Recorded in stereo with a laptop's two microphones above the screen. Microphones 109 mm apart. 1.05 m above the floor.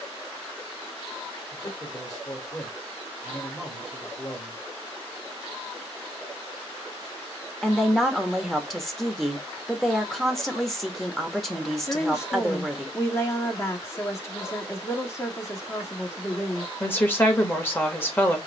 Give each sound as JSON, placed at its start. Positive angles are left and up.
{"t": 1.5, "sound": "a man speaking", "side_deg": 30, "distance_m": 2.5}
{"t": 7.6, "sound": "a woman speaking", "side_deg": 0, "distance_m": 1.3}
{"t": 11.9, "sound": "a woman speaking", "side_deg": 25, "distance_m": 1.8}
{"t": 16.8, "sound": "a woman speaking", "side_deg": 20, "distance_m": 2.0}